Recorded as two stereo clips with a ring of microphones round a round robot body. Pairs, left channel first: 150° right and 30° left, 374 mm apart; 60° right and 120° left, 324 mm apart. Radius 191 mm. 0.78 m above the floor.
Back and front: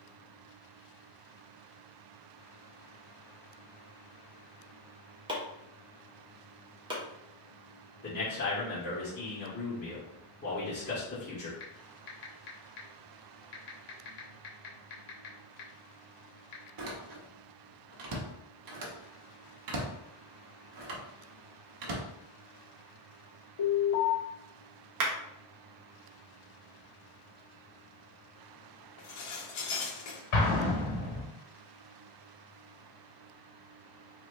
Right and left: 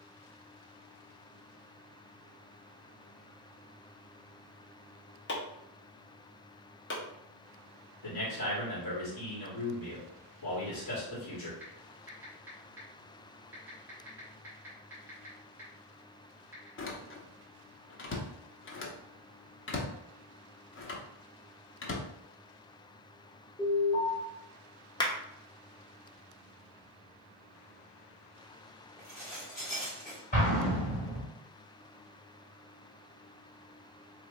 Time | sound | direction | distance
5.3 | chopping | 40° right | 1.3 m
8.0 | a man speaking | 90° right | 1.6 m
11.6 | typing on a keyboard | 155° right | 1.2 m
16.8 | a door slam | 5° right | 0.9 m
23.6 | an alarm | 140° right | 1.4 m
25.0 | a clap | 15° left | 1.1 m
29.0 | dishes clattering | 150° right | 1.4 m
30.3 | an explosion | 130° right | 1.8 m